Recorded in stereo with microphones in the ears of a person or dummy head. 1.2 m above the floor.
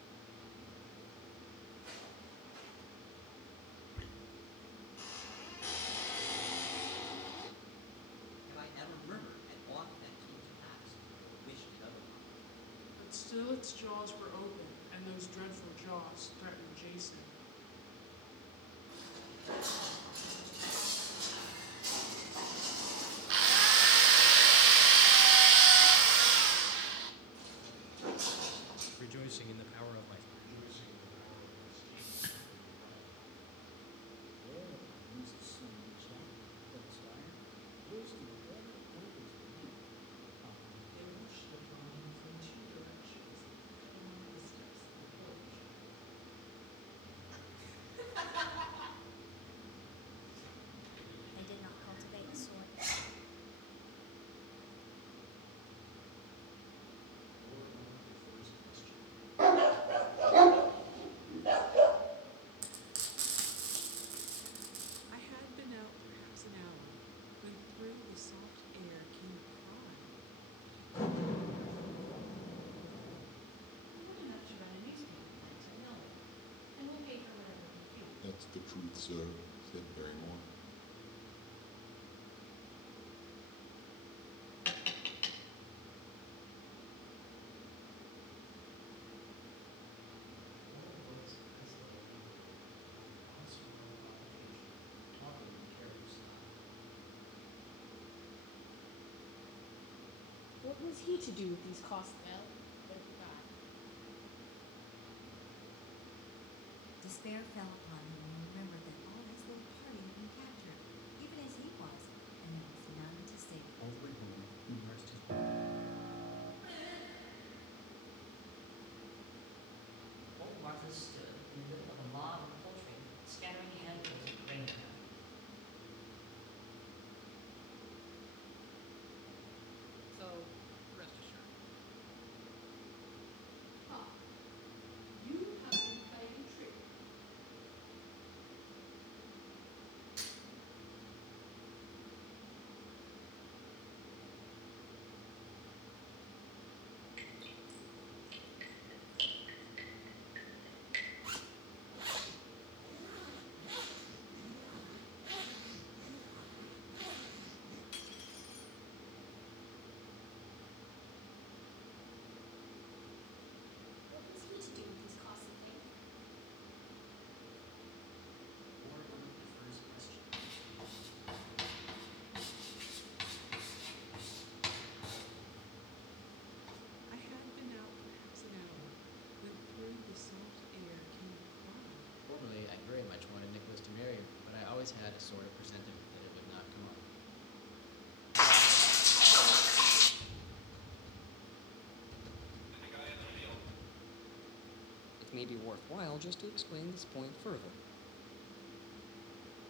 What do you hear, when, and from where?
1.7 s footsteps: 70° right (ahead or behind), 6.5 m
4.0 s a squeak: 15° left (ahead or behind), 1.0 m
8.5 s a man speaking: 55° left (ahead or behind), 1.6 m
13.0 s a woman speaking: 80° left, 2 m
18.9 s footsteps: 60° right (ahead or behind), 5.5 m; by 24.3 s 85° right, 9.5 m
23.3 s a drill: 50° right (ahead or behind), 0.8 m
27.4 s footsteps: 60° right (ahead or behind), 4 m; by 28.9 s 65° right (ahead or behind), 3.5 m
29.0 s a man speaking: 60° left (ahead or behind), 0.9 m
30.3 s a man speaking: 75° right (ahead or behind), 6 m
32.0 s a whoosh: 15° right (ahead or behind), 3 m
34.4 s a man speaking: 15° right (ahead or behind), 1.8 m
40.9 s a woman speaking: 85° right, 8 m
47.0 s laughter: 65° right (ahead or behind), 7.5 m
51.4 s a woman speaking: 65° left (ahead or behind), 1.1 m
52.8 s a zipper: 55° right (ahead or behind), 8 m
57.4 s a man speaking: 45° right (ahead or behind), 6 m
59.4 s a dog barking: 45° right (ahead or behind), 2 m
62.6 s frying: 65° right (ahead or behind), 1.8 m
65.1 s a woman speaking: 65° right (ahead or behind), 0.9 m
70.9 s a door slam: 20° left (ahead or behind), 3 m
73.9 s a woman speaking: 85° right, 7 m
78.2 s a man speaking: 25° left (ahead or behind), 1.4 m
84.7 s tapping: 15° left (ahead or behind), 2.5 m
90.7 s a man speaking: 85° right, 8.5 m
95.0 s a man speaking: 85° right, 7.5 m
100.6 s a woman speaking: 35° left (ahead or behind), 0.7 m
102.2 s a woman speaking: 35° left (ahead or behind), 0.8 m
107.0 s a woman speaking: 55° left (ahead or behind), 1.1 m
113.8 s a man speaking: 55° left (ahead or behind), 1.5 m
115.3 s a piano: 35° right (ahead or behind), 1.2 m
116.6 s singing: 60° right (ahead or behind), 7 m
120.4 s a man speaking: 70° right (ahead or behind), 5 m
124.0 s tapping: 45° right (ahead or behind), 3 m
130.1 s a man speaking: 10° right (ahead or behind), 1.0 m
133.9 s a woman speaking: 85° right, 3.5 m
135.7 s a guitar: 30° right (ahead or behind), 4 m
140.2 s breaking glass: 80° right, 7.5 m
147.2 s dripping: 75° right (ahead or behind), 3 m
151.2 s a zipper: 25° right (ahead or behind), 0.9 m
157.9 s cutlery clinking: 65° left (ahead or behind), 3.5 m
164.1 s a woman speaking: 75° right (ahead or behind), 3.5 m
168.8 s a man speaking: 75° right (ahead or behind), 4 m
170.3 s writing: centre (ahead or behind), 3.5 m
177.1 s a woman speaking: 50° right (ahead or behind), 1.2 m
182.3 s a man speaking: 75° left (ahead or behind), 1.3 m
188.3 s dripping: 15° left (ahead or behind), 0.8 m
190.2 s tapping: 70° right (ahead or behind), 7.5 m
192.7 s a man speaking: 85° right, 7 m
195.2 s a man speaking: 30° left (ahead or behind), 0.6 m